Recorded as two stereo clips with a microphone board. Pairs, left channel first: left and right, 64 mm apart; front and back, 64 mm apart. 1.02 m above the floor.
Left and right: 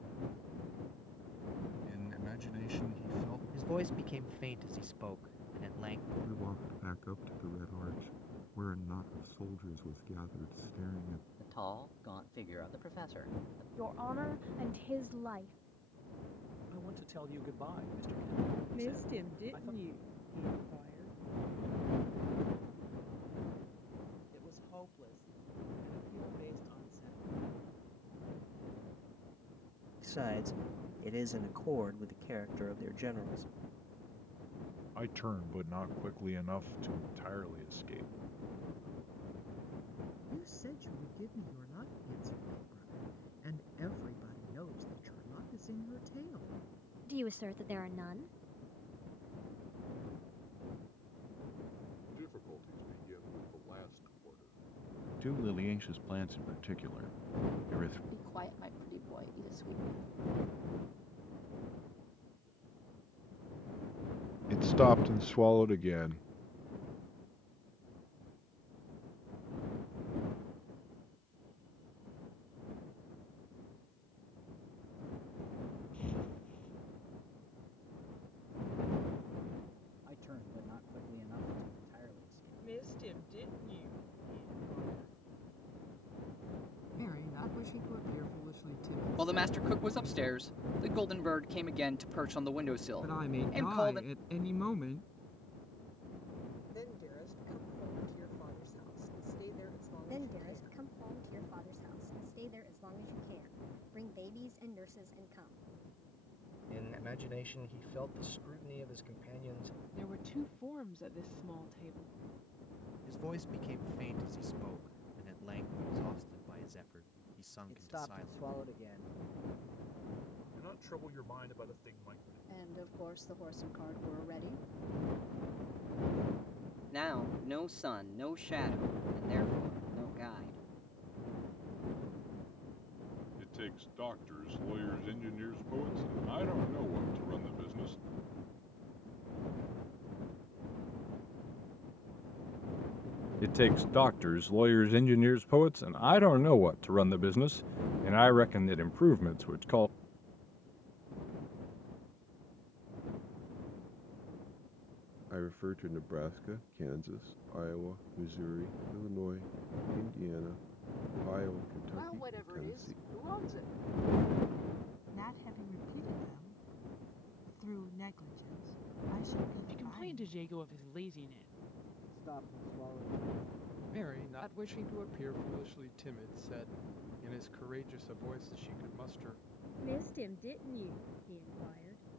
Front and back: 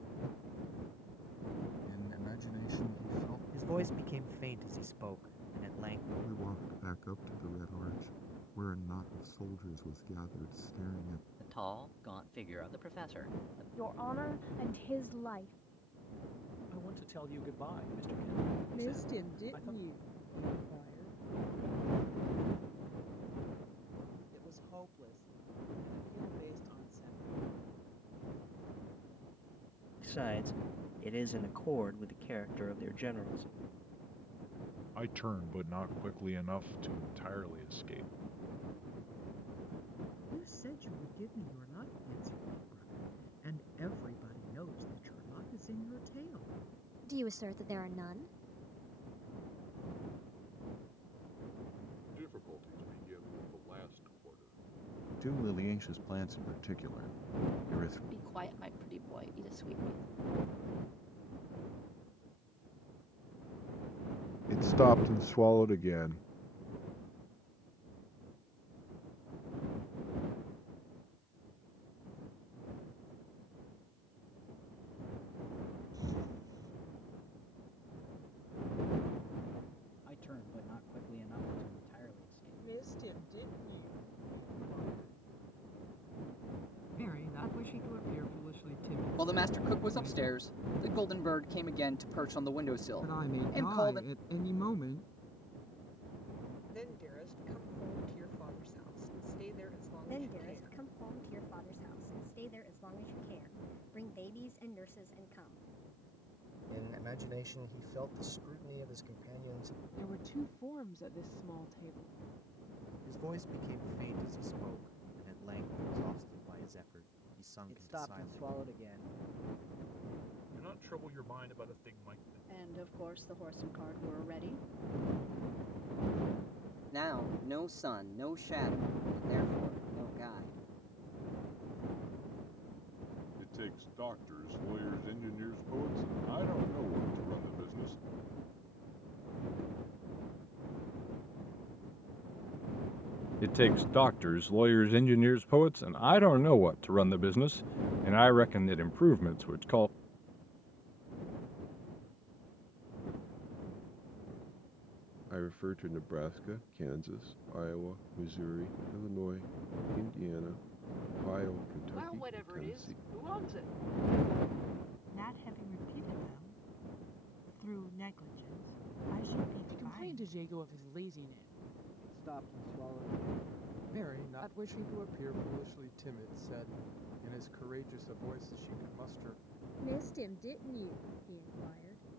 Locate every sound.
1.9 s a man speaking: 5° right
3.5 s a man speaking: 155° right
6.2 s a man speaking: 35° left
11.4 s a man speaking: 75° left
13.8 s a woman speaking: 45° right
16.7 s a man speaking: 50° right
18.7 s a woman speaking: 30° right
24.3 s a woman speaking: 140° left
30.0 s a man speaking: 65° right
35.0 s a man speaking: 125° right
40.3 s a woman speaking: 50° left
47.1 s a woman speaking: 150° right
52.1 s a man speaking: 125° left
55.2 s a man speaking: 30° left
58.1 s a woman speaking: 85° left
64.5 s a man speaking: 15° left
75.9 s a thud: 160° left
80.0 s a man speaking: 65° right
82.6 s a woman speaking: 15° left
87.0 s a man speaking: 60° left
89.2 s a man speaking: 5° right
93.0 s a woman speaking: 5° left
96.7 s a woman speaking: 75° left
100.0 s a woman speaking: 55° right
106.7 s a man speaking: 155° left
110.0 s a woman speaking: 15° left
113.1 s a man speaking: straight behind
117.7 s a man speaking: 130° left
120.5 s a man speaking: 125° left
122.5 s a woman speaking: 115° left
126.9 s a man speaking: 165° right
133.4 s a man speaking: 165° right
143.4 s a man speaking: 45° left
155.3 s a man speaking: 120° right
161.9 s a woman speaking: 105° left
165.1 s a woman speaking: 55° left
169.7 s a woman speaking: 160° left
172.0 s a man speaking: 85° left
173.9 s a man speaking: 170° right
179.8 s a woman speaking: 35° left